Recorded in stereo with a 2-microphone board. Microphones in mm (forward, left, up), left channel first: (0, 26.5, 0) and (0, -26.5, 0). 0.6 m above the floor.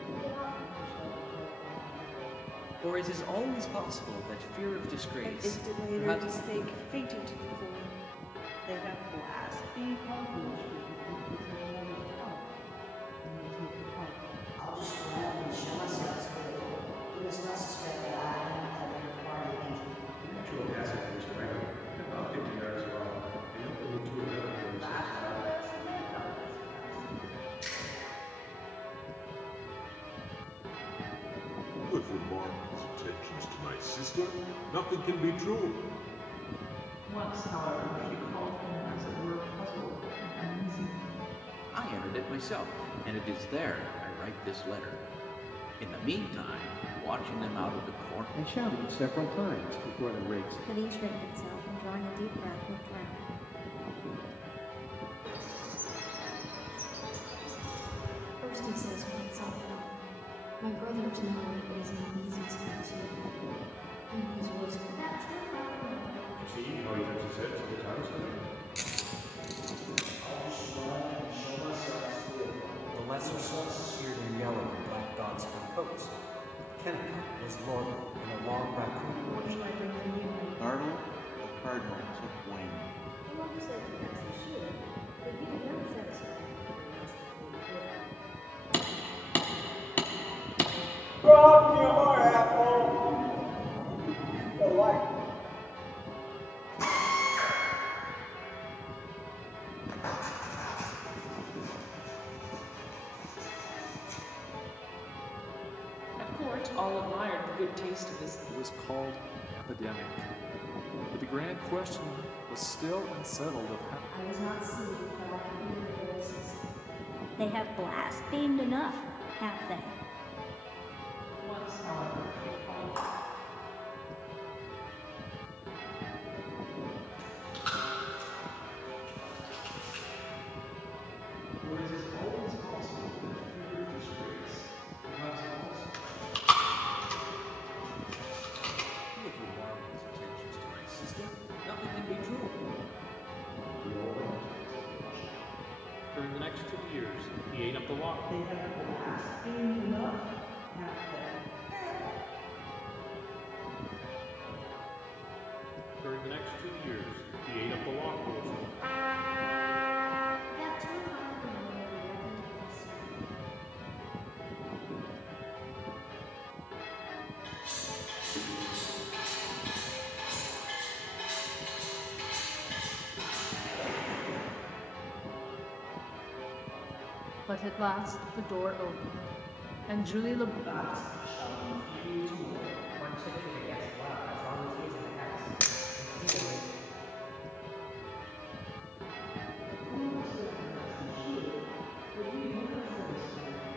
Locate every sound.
0.2 s a woman speaking: 60° left (ahead or behind), 3 m
2.8 s a man speaking: 10° left (ahead or behind), 0.8 m
5.2 s a woman speaking: 20° left (ahead or behind), 1.0 m
8.7 s a woman speaking: 10° right (ahead or behind), 1.3 m
10.1 s a woman speaking: 55° left (ahead or behind), 4 m
14.6 s a man speaking: 75° left (ahead or behind), 4.5 m
20.2 s a man speaking: 10° left (ahead or behind), 7 m
24.8 s a woman speaking: 45° left (ahead or behind), 3.5 m
27.6 s chewing: 15° left (ahead or behind), 5.5 m
31.8 s a man speaking: 60° left (ahead or behind), 1.2 m
37.1 s a woman speaking: 60° left (ahead or behind), 5 m
41.7 s a man speaking: 5° left (ahead or behind), 1.1 m
48.4 s a man speaking: 40° left (ahead or behind), 0.8 m
50.7 s a woman speaking: 50° left (ahead or behind), 0.9 m
55.2 s a bird: 40° right (ahead or behind), 1.0 m
58.4 s a woman speaking: 65° right (ahead or behind), 2 m
64.9 s a woman speaking: 50° left (ahead or behind), 5 m
66.3 s a man speaking: 50° left (ahead or behind), 3 m
68.8 s a dropped coin: centre (ahead or behind), 1.0 m
70.2 s a man speaking: 65° left (ahead or behind), 3 m
73.0 s a man speaking: 75° right (ahead or behind), 2 m
79.2 s a woman speaking: 70° right (ahead or behind), 2.5 m
80.6 s a man speaking: 25° left (ahead or behind), 1.1 m
83.3 s a woman speaking: 55° right (ahead or behind), 2.5 m
88.7 s hammering: 40° left (ahead or behind), 1.1 m
91.2 s a shout: 5° right (ahead or behind), 0.6 m
96.8 s a drill: 75° left (ahead or behind), 5 m
99.9 s writing: 60° left (ahead or behind), 2.0 m
106.2 s a woman speaking: 10° left (ahead or behind), 1.6 m
108.5 s a man speaking: 5° left (ahead or behind), 0.7 m
114.1 s a woman speaking: 45° left (ahead or behind), 4.5 m
117.4 s a woman speaking: 10° right (ahead or behind), 0.7 m
121.4 s a woman speaking: 65° left (ahead or behind), 4.5 m
123.0 s a clap: 50° left (ahead or behind), 6 m
127.2 s chewing: 30° left (ahead or behind), 5 m
131.6 s a man speaking: 80° left, 4 m
135.9 s chewing: 25° left (ahead or behind), 1.5 m
139.2 s a man speaking: 10° left (ahead or behind), 1.2 m
143.5 s a man speaking: 55° left (ahead or behind), 7 m
146.2 s a man speaking: 15° left (ahead or behind), 1.4 m
148.3 s a woman speaking: 15° left (ahead or behind), 4 m
151.7 s a child speaking: 70° right (ahead or behind), 2.5 m
156.0 s a man speaking: 40° left (ahead or behind), 1.5 m
158.8 s a trumpet: 35° right (ahead or behind), 1.1 m
160.5 s a woman speaking: 15° left (ahead or behind), 4.5 m
167.4 s cutlery clinking: 35° left (ahead or behind), 6.5 m
173.6 s a splash: 35° left (ahead or behind), 5 m
177.5 s a woman speaking: centre (ahead or behind), 0.6 m
180.6 s a woman speaking: 30° left (ahead or behind), 3.5 m
183.0 s a man speaking: 35° left (ahead or behind), 3 m
185.6 s a camera shutter: 35° left (ahead or behind), 0.9 m
189.8 s a woman speaking: 80° left, 4 m